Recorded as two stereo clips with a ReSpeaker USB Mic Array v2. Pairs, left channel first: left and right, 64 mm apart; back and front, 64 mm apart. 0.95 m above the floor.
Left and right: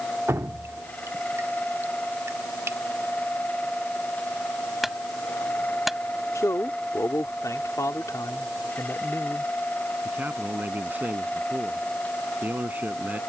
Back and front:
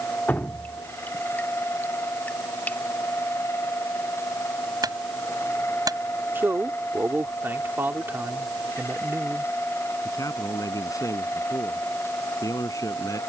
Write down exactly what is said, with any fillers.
So, Bobo thanked Father Time, and at noon, the capital may be the same as before. The ownership met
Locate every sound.
0.3 s dripping: 125° right
4.8 s a clunk: straight ahead
6.3 s a man speaking: 55° left
10.1 s a man speaking: 155° right